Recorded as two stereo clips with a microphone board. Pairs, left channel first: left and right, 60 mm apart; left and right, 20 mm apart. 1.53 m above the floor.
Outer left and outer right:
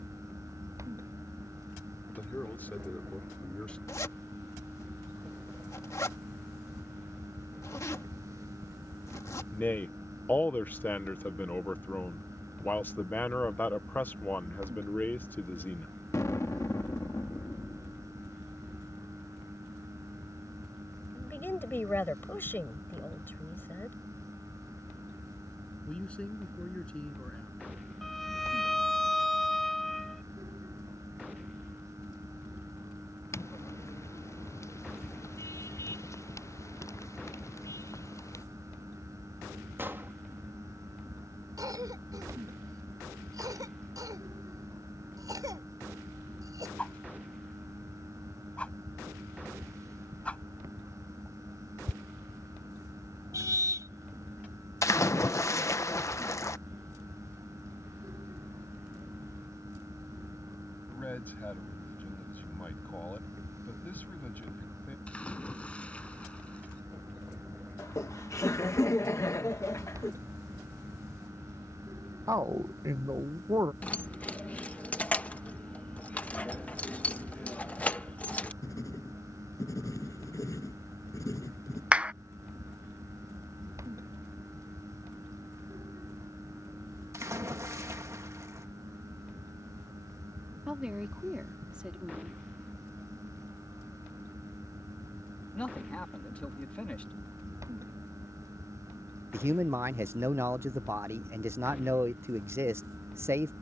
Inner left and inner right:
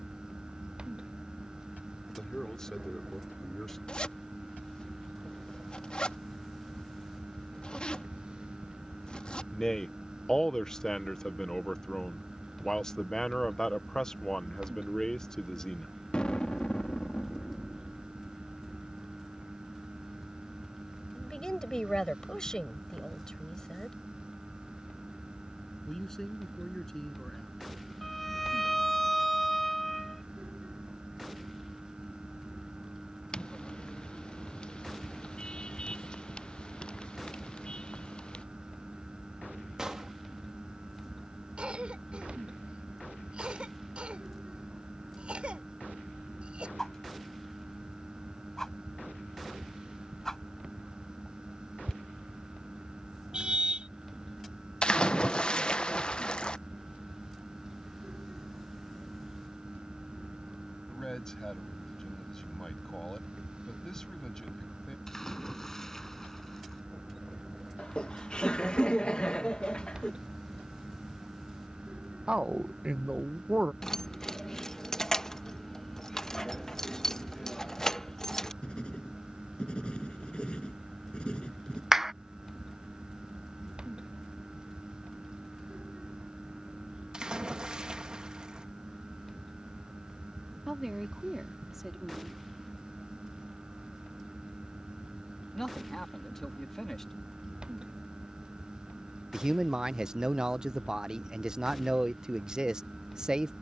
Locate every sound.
2.1 s a man speaking: 35° left (ahead or behind); by 3.8 s 20° left (ahead or behind)
3.9 s a zipper: 60° left (ahead or behind)
9.5 s a man speaking: 30° left (ahead or behind)
16.1 s an explosion: 60° left (ahead or behind)
21.1 s a woman speaking: 35° left (ahead or behind)
25.9 s a man speaking: 20° left (ahead or behind)
28.0 s a violin: 5° left (ahead or behind)
33.3 s footsteps: 50° left (ahead or behind); by 38.4 s 55° left (ahead or behind)
39.8 s an explosion: 40° right (ahead or behind)
41.6 s a cough: 85° right
46.8 s a whoosh: 25° left (ahead or behind)
53.3 s a car horn: 60° right (ahead or behind)
54.8 s a splash: 55° left (ahead or behind)
60.9 s a man speaking: 30° left (ahead or behind)
65.1 s a splash: 20° left (ahead or behind)
67.8 s laughter: 60° left (ahead or behind)
72.3 s a man speaking: 60° right (ahead or behind)
73.8 s keys jangling: 25° left (ahead or behind)
78.6 s writing: 65° left (ahead or behind)
81.9 s a clap: 20° right (ahead or behind)
87.1 s a splash: 55° right (ahead or behind)
90.7 s a woman speaking: 15° right (ahead or behind)
95.5 s a man speaking: 25° left (ahead or behind)
99.3 s a man speaking: 45° right (ahead or behind)